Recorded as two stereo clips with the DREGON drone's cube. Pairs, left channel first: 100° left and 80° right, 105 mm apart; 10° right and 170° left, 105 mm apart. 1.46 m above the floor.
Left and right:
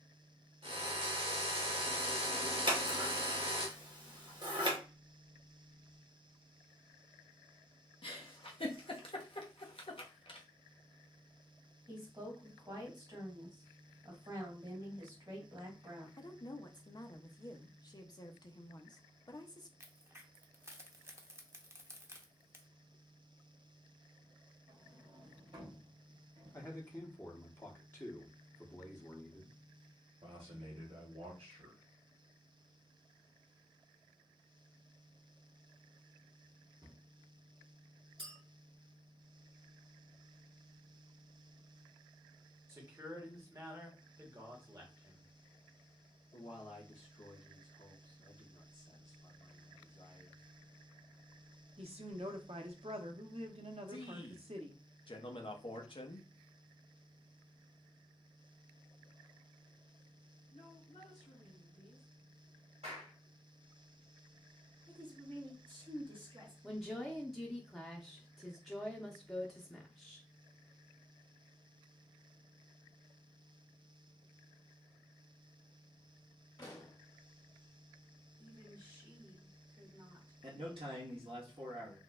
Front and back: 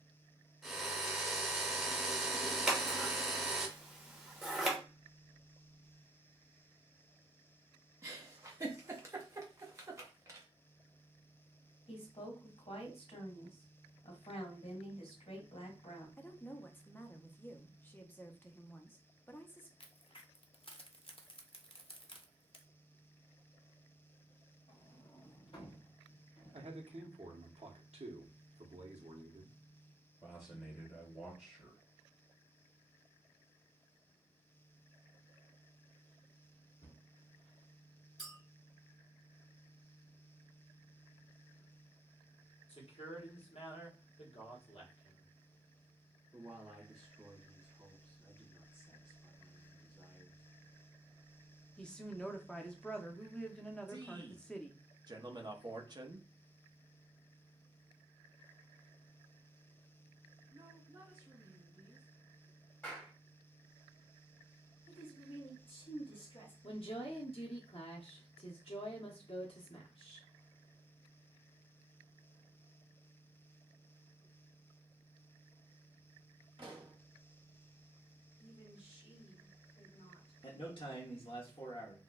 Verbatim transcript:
He spoke with quiet sternness, a frown bending his straight black brow. I don't know what's the matter with you, she observed to him once, but I suspect... I had the camphor in my pocket, too, if a blaze were needed. Fascinated, I watched her. Secured in this manner, the gods left him. But while I destroyed his hopes, I did not satisfy my own desires. He soon notified his brother, who lived in another See, part of the city. Gentleman of fortune? No, let us remain, please. It is really too distressing. When joy and duty clash, 'tis joy must go to smash. Even she could not. At no time these last four hours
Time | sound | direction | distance
0.6 | a drill | 105° right | 0.8 m
2.7 | scissors | 105° right | 0.9 m
8.0 | a giggle | 115° left | 0.7 m
11.9 | a woman speaking | 25° right | 1.9 m
16.2 | a woman speaking | 55° left | 0.5 m
19.8 | a crack | 20° right | 0.6 m
24.7 | a sliding door | 45° right | 1.4 m
26.5 | a man speaking | 165° left | 0.8 m
30.2 | a man speaking | 70° right | 1.3 m
36.8 | a cupboard door | 20° right | 1.8 m
38.2 | a clink | 55° right | 1.6 m
42.7 | a man speaking | 15° right | 1.1 m
46.3 | a man speaking | 95° left | 1.4 m
51.8 | a woman speaking | 95° right | 0.6 m
53.9 | a man speaking | 130° left | 0.7 m
60.5 | a woman speaking | 105° left | 2.0 m
62.8 | a clap | 85° right | 1.3 m
64.9 | a woman speaking | 40° right | 1.0 m
66.6 | a woman speaking | 10° left | 0.7 m
76.6 | a pop | 150° left | 1.9 m
78.4 | a woman speaking | 30° right | 2.0 m
80.4 | a man speaking | 45° right | 1.0 m